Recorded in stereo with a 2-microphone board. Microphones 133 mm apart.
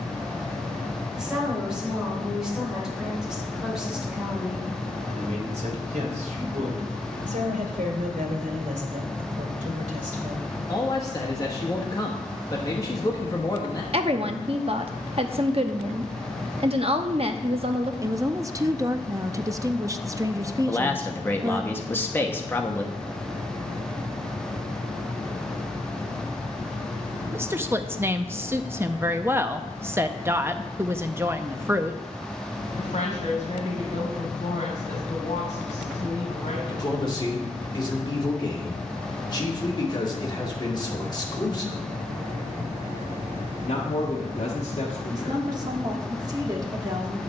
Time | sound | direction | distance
1.2 | a woman speaking | 5° right (ahead or behind) | 3.5 m
5.1 | a man speaking | 60° right (ahead or behind) | 3 m
7.3 | a woman speaking | 75° right (ahead or behind) | 2.5 m
10.7 | a man speaking | 25° left (ahead or behind) | 1.2 m
13.9 | a woman speaking | 45° right (ahead or behind) | 0.8 m
18.0 | a woman speaking | 25° right (ahead or behind) | 0.5 m
20.7 | a man speaking | 15° left (ahead or behind) | 1.0 m
27.3 | a woman speaking | 20° right (ahead or behind) | 0.5 m
32.8 | a woman speaking | 55° left (ahead or behind) | 5 m
36.7 | a man speaking | 30° left (ahead or behind) | 2 m
43.6 | a man speaking | 55° left (ahead or behind) | 1.4 m
45.1 | a woman speaking | 30° right (ahead or behind) | 1.7 m